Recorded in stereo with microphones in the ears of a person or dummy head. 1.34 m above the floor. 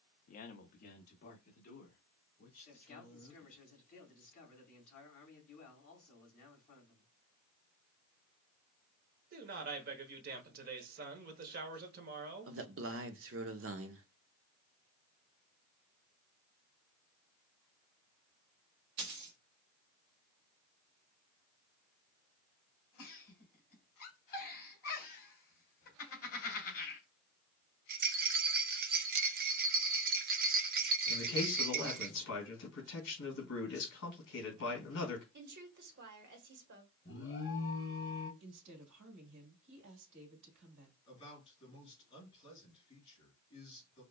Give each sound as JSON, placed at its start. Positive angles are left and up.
{"t": 0.3, "sound": "a man speaking", "side_deg": 45, "distance_m": 0.6}
{"t": 2.6, "sound": "a man speaking", "side_deg": 45, "distance_m": 2.5}
{"t": 9.3, "sound": "a man speaking", "side_deg": -55, "distance_m": 0.9}
{"t": 12.5, "sound": "a man speaking", "side_deg": -65, "distance_m": 0.7}
{"t": 19.0, "sound": "a dropped coin", "side_deg": -55, "distance_m": 1.2}
{"t": 23.0, "sound": "a giggle", "side_deg": 55, "distance_m": 2.5}
{"t": 27.9, "sound": "a rattle", "side_deg": -45, "distance_m": 0.5}
{"t": 31.1, "sound": "a man speaking", "side_deg": 70, "distance_m": 2.5}
{"t": 35.3, "sound": "a woman speaking", "side_deg": -60, "distance_m": 1.1}
{"t": 37.0, "sound": "an alarm", "side_deg": 30, "distance_m": 2.5}
{"t": 38.4, "sound": "a woman speaking", "side_deg": -70, "distance_m": 1.8}
{"t": 41.1, "sound": "a man speaking", "side_deg": 35, "distance_m": 3.0}